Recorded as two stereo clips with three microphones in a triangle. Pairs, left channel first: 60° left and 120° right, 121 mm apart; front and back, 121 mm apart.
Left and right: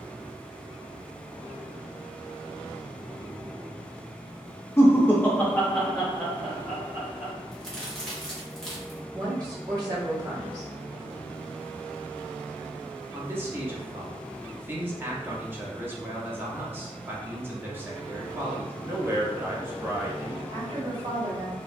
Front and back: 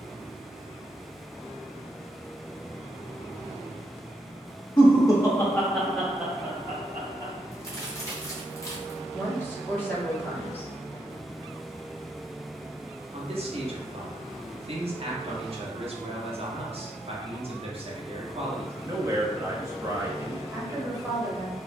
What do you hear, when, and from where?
4.8 s laughter: straight ahead, 1.0 m; by 7.3 s 170° left, 1.1 m
7.5 s a crack: 20° right, 1.1 m
9.1 s a woman speaking: 70° right, 1.2 m
13.1 s a man speaking: 170° left, 0.8 m
18.8 s a man speaking: 160° right, 0.7 m
20.5 s a woman speaking: 120° right, 1.7 m